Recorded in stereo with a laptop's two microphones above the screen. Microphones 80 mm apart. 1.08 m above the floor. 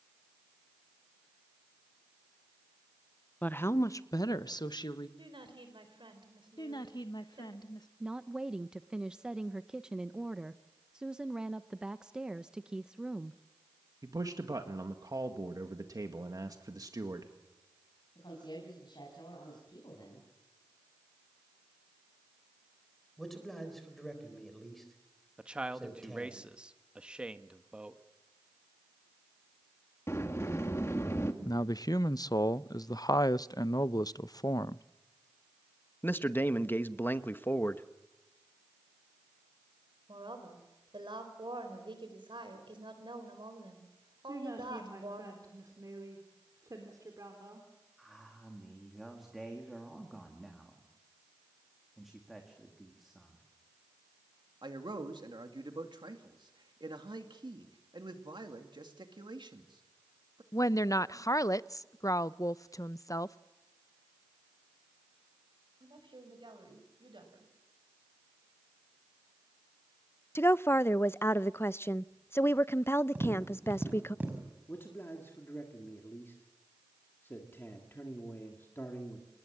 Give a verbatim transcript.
But how much better? So she re Do not heed my friend, Miss Do not Mary. heed my friend, Miss Not waiting to finish setting her kitchen in order, Susan ran up the back stairs to Keith's room. He pushed a button on the call board over the table and asked for the steward. The concierge of the chateau are honest people, then. What supplies for directing me, at least? A child of two races, ashamed of both. Now the human soul is the highest and noblest of forms. Mister Damon gazed blankly forward. Moreover, the love born of eager desire is not known among them. Only Do not God heed my born friend, Miss Mary, said Mister Brownlow. Ah me, those days are all gone now. And she fetched a deep sigh. I arose and argued about trifles, in a high key, and with violent gesticulations. When they're not harlots, growled Wolfe to himself. I met you in the gallery, Rue d'Avril. To go farther was out of the question, so we were compelled to camp as best we could. What's obliged for directing me, at least? Said Tad, turning away and starting with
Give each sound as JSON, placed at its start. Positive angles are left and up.
{"t": 3.4, "sound": "a woman speaking", "side_deg": 20, "distance_m": 0.7}
{"t": 5.2, "sound": "a woman speaking", "side_deg": -85, "distance_m": 4.0}
{"t": 6.6, "sound": "a woman speaking", "side_deg": 55, "distance_m": 1.0}
{"t": 8.0, "sound": "a woman speaking", "side_deg": -10, "distance_m": 0.8}
{"t": 14.0, "sound": "a man speaking", "side_deg": -50, "distance_m": 1.8}
{"t": 18.1, "sound": "a woman speaking", "side_deg": 60, "distance_m": 6.5}
{"t": 23.2, "sound": "a man speaking", "side_deg": 5, "distance_m": 4.0}
{"t": 25.4, "sound": "a man speaking", "side_deg": -15, "distance_m": 1.6}
{"t": 30.1, "sound": "a sliding door", "side_deg": 30, "distance_m": 2.0}
{"t": 31.4, "sound": "a man speaking", "side_deg": 50, "distance_m": 0.6}
{"t": 36.0, "sound": "a man speaking", "side_deg": 25, "distance_m": 1.1}
{"t": 40.1, "sound": "a woman speaking", "side_deg": -75, "distance_m": 4.0}
{"t": 44.3, "sound": "a woman speaking", "side_deg": -45, "distance_m": 3.5}
{"t": 48.0, "sound": "a man speaking", "side_deg": 0, "distance_m": 2.0}
{"t": 54.6, "sound": "a man speaking", "side_deg": -65, "distance_m": 2.5}
{"t": 60.5, "sound": "a woman speaking", "side_deg": 40, "distance_m": 0.5}
{"t": 65.8, "sound": "a woman speaking", "side_deg": -70, "distance_m": 5.5}
{"t": 70.3, "sound": "a woman speaking", "side_deg": 30, "distance_m": 0.6}
{"t": 73.2, "sound": "tapping", "side_deg": -20, "distance_m": 5.5}
{"t": 74.7, "sound": "a man speaking", "side_deg": 30, "distance_m": 2.0}